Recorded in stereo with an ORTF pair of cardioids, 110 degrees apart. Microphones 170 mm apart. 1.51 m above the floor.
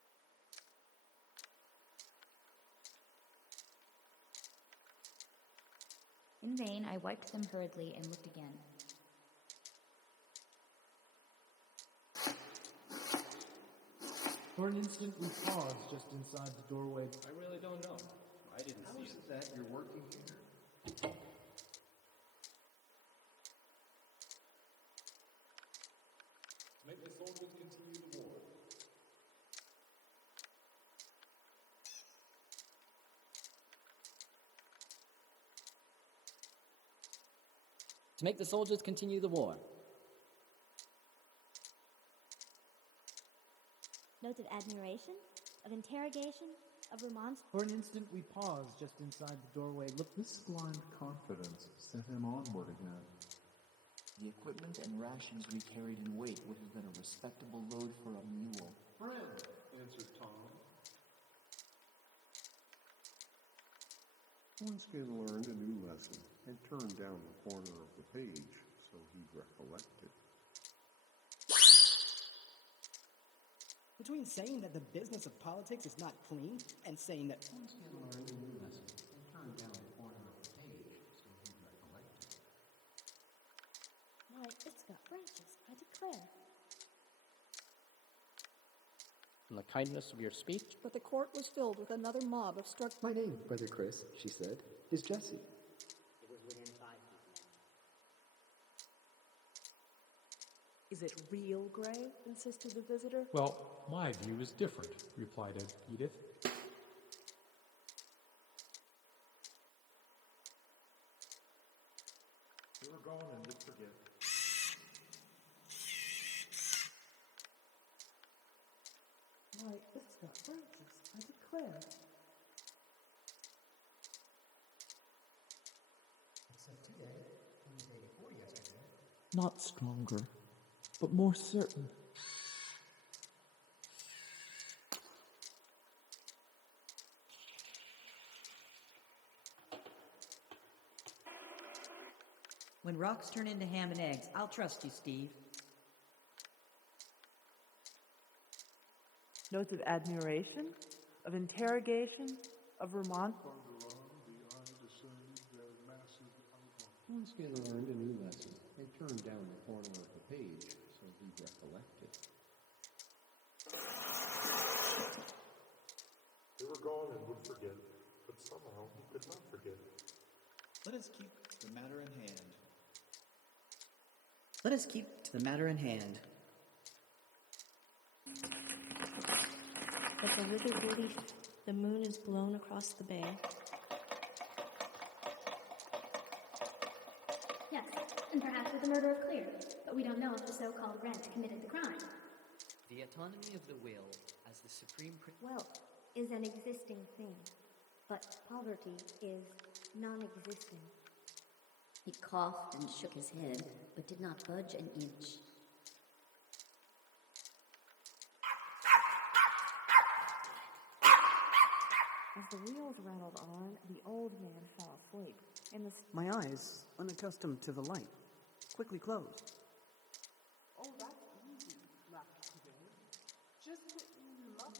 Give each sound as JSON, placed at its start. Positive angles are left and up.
{"t": 6.4, "sound": "a woman speaking", "azimuth_deg": -20, "distance_m": 1.5}
{"t": 12.2, "sound": "chopping", "azimuth_deg": 25, "distance_m": 2.0}
{"t": 14.6, "sound": "a man speaking", "azimuth_deg": -30, "distance_m": 1.4}
{"t": 17.2, "sound": "a man speaking", "azimuth_deg": 45, "distance_m": 3.5}
{"t": 18.8, "sound": "a man speaking", "azimuth_deg": 65, "distance_m": 3.5}
{"t": 20.8, "sound": "a cupboard door", "azimuth_deg": -30, "distance_m": 1.0}
{"t": 26.8, "sound": "a man speaking", "azimuth_deg": -65, "distance_m": 4.0}
{"t": 31.9, "sound": "a squeak", "azimuth_deg": 45, "distance_m": 2.5}
{"t": 38.2, "sound": "a man speaking", "azimuth_deg": -35, "distance_m": 0.6}
{"t": 44.2, "sound": "a woman speaking", "azimuth_deg": -40, "distance_m": 0.5}
{"t": 47.5, "sound": "a man speaking", "azimuth_deg": -45, "distance_m": 0.6}
{"t": 50.2, "sound": "a man speaking", "azimuth_deg": 30, "distance_m": 1.7}
{"t": 54.2, "sound": "a man speaking", "azimuth_deg": -25, "distance_m": 1.6}
{"t": 59.0, "sound": "a man speaking", "azimuth_deg": -35, "distance_m": 3.5}
{"t": 64.6, "sound": "a man speaking", "azimuth_deg": -15, "distance_m": 1.7}
{"t": 71.5, "sound": "a siren", "azimuth_deg": 55, "distance_m": 3.5}
{"t": 74.0, "sound": "a man speaking", "azimuth_deg": 40, "distance_m": 1.1}
{"t": 77.5, "sound": "a man speaking", "azimuth_deg": 30, "distance_m": 5.5}
{"t": 84.3, "sound": "a woman speaking", "azimuth_deg": 40, "distance_m": 1.3}
{"t": 89.5, "sound": "a man speaking", "azimuth_deg": 30, "distance_m": 0.6}
{"t": 90.8, "sound": "a woman speaking", "azimuth_deg": -30, "distance_m": 0.5}
{"t": 93.0, "sound": "a man speaking", "azimuth_deg": -30, "distance_m": 1.4}
{"t": 96.2, "sound": "a man speaking", "azimuth_deg": 30, "distance_m": 4.5}
{"t": 100.9, "sound": "a woman speaking", "azimuth_deg": 65, "distance_m": 0.9}
{"t": 103.3, "sound": "a man speaking", "azimuth_deg": 30, "distance_m": 1.0}
{"t": 106.5, "sound": "a snare drum", "azimuth_deg": -60, "distance_m": 1.2}
{"t": 112.8, "sound": "a man speaking", "azimuth_deg": 55, "distance_m": 2.0}
{"t": 114.2, "sound": "a camera shutter", "azimuth_deg": 40, "distance_m": 0.7}
{"t": 119.5, "sound": "a woman speaking", "azimuth_deg": 45, "distance_m": 1.5}
{"t": 126.5, "sound": "a man speaking", "azimuth_deg": 25, "distance_m": 5.5}
{"t": 129.3, "sound": "a woman speaking", "azimuth_deg": 35, "distance_m": 0.5}
{"t": 132.2, "sound": "a camera shutter", "azimuth_deg": 30, "distance_m": 1.3}
{"t": 134.9, "sound": "breaking glass", "azimuth_deg": -50, "distance_m": 1.8}
{"t": 137.3, "sound": "a running tap", "azimuth_deg": -40, "distance_m": 2.5}
{"t": 141.3, "sound": "a drawer", "azimuth_deg": -10, "distance_m": 2.5}
{"t": 142.8, "sound": "a man speaking", "azimuth_deg": 65, "distance_m": 0.9}
{"t": 149.5, "sound": "a woman speaking", "azimuth_deg": 10, "distance_m": 0.9}
{"t": 153.4, "sound": "a man speaking", "azimuth_deg": 30, "distance_m": 4.0}
{"t": 157.1, "sound": "a man speaking", "azimuth_deg": -65, "distance_m": 1.6}
{"t": 163.7, "sound": "a whoosh", "azimuth_deg": 15, "distance_m": 1.6}
{"t": 166.6, "sound": "a man speaking", "azimuth_deg": 25, "distance_m": 5.0}
{"t": 170.8, "sound": "a man speaking", "azimuth_deg": 45, "distance_m": 2.0}
{"t": 174.6, "sound": "a man speaking", "azimuth_deg": -55, "distance_m": 0.8}
{"t": 178.3, "sound": "tearing paper", "azimuth_deg": -10, "distance_m": 1.6}
{"t": 180.2, "sound": "a woman speaking", "azimuth_deg": 50, "distance_m": 1.0}
{"t": 183.2, "sound": "dripping", "azimuth_deg": -5, "distance_m": 2.5}
{"t": 187.7, "sound": "a woman speaking", "azimuth_deg": 60, "distance_m": 4.0}
{"t": 192.9, "sound": "a man speaking", "azimuth_deg": -65, "distance_m": 1.4}
{"t": 195.4, "sound": "a woman speaking", "azimuth_deg": 50, "distance_m": 1.8}
{"t": 202.1, "sound": "a woman speaking", "azimuth_deg": 65, "distance_m": 1.6}
{"t": 208.4, "sound": "a dog barking", "azimuth_deg": -60, "distance_m": 2.5}
{"t": 212.3, "sound": "a woman speaking", "azimuth_deg": 15, "distance_m": 1.5}
{"t": 216.1, "sound": "a man speaking", "azimuth_deg": 20, "distance_m": 0.9}
{"t": 220.8, "sound": "a woman speaking", "azimuth_deg": 25, "distance_m": 4.5}